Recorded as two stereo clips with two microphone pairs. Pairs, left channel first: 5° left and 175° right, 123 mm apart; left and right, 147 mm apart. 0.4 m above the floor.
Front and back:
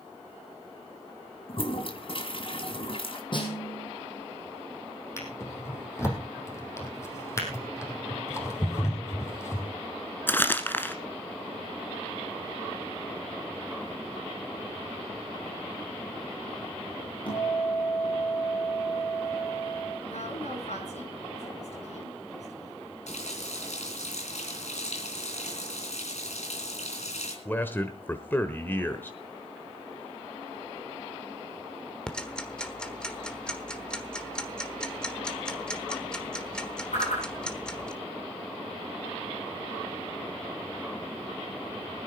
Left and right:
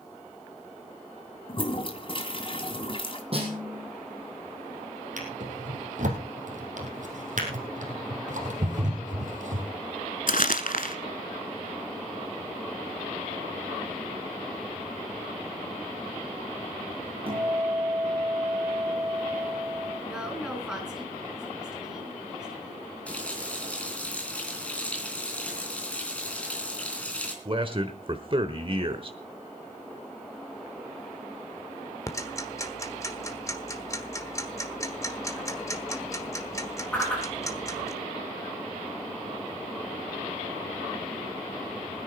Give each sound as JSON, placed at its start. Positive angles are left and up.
{"t": 1.5, "sound": "a toilet flushing", "azimuth_deg": 40, "distance_m": 2.0}
{"t": 3.3, "sound": "a snare drum", "azimuth_deg": -40, "distance_m": 4.0}
{"t": 5.2, "sound": "a drawer", "azimuth_deg": -60, "distance_m": 3.0}
{"t": 10.3, "sound": "crumpling", "azimuth_deg": 80, "distance_m": 1.2}
{"t": 17.3, "sound": "a guitar", "azimuth_deg": -40, "distance_m": 10.0}
{"t": 20.1, "sound": "a woman speaking", "azimuth_deg": -5, "distance_m": 5.0}
{"t": 23.1, "sound": "a running tap", "azimuth_deg": 10, "distance_m": 3.0}
{"t": 27.4, "sound": "a man speaking", "azimuth_deg": -55, "distance_m": 1.1}
{"t": 32.1, "sound": "ticking", "azimuth_deg": 75, "distance_m": 1.3}
{"t": 36.9, "sound": "a whoosh", "azimuth_deg": 10, "distance_m": 7.5}